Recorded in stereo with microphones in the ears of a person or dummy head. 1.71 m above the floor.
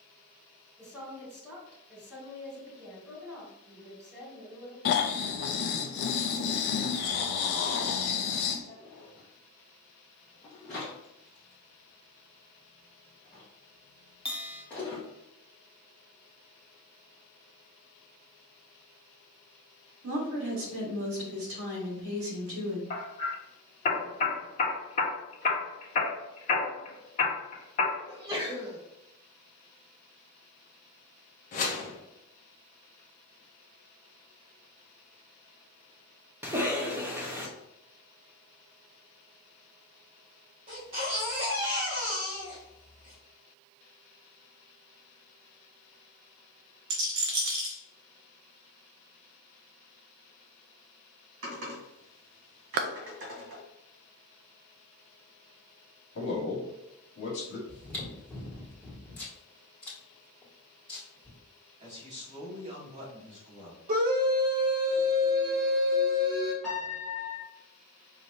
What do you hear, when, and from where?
0.8 s a woman speaking: 5° right (ahead or behind), 1.9 m
4.8 s snoring: 50° left (ahead or behind), 0.6 m
8.7 s a drawer: 10° left (ahead or behind), 1.0 m
14.2 s a bell: 15° right (ahead or behind), 0.7 m
20.0 s a woman speaking: 60° right (ahead or behind), 1.7 m
22.9 s hammering: 40° left (ahead or behind), 1.4 m
28.1 s a sneeze: 15° right (ahead or behind), 1.0 m
31.5 s a whoosh: 40° left (ahead or behind), 1.0 m
36.4 s a cough: 15° right (ahead or behind), 1.2 m
40.7 s a baby crying: 25° right (ahead or behind), 1.2 m
46.9 s a rattle: 55° right (ahead or behind), 0.8 m
51.4 s typing on a keyboard: 60° right (ahead or behind), 2 m
52.8 s a clap: 50° right (ahead or behind), 0.6 m
56.1 s a man speaking: 70° left (ahead or behind), 1.6 m
57.7 s chewing: 5° left (ahead or behind), 1.8 m
61.8 s a man speaking: 35° right (ahead or behind), 1.9 m
63.9 s a scream: 55° right (ahead or behind), 1.2 m
66.6 s a piano: 5° left (ahead or behind), 0.8 m